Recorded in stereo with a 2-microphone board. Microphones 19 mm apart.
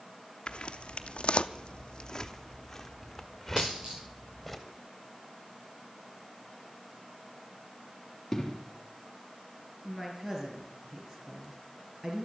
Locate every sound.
0.5 s footsteps: 60° left (ahead or behind), 1.1 m; by 4.6 s centre (ahead or behind), 2.5 m
3.6 s a dropped coin: 45° right (ahead or behind), 3 m
8.3 s an explosion: 15° left (ahead or behind), 3.5 m
9.8 s a man speaking: 25° right (ahead or behind), 4.5 m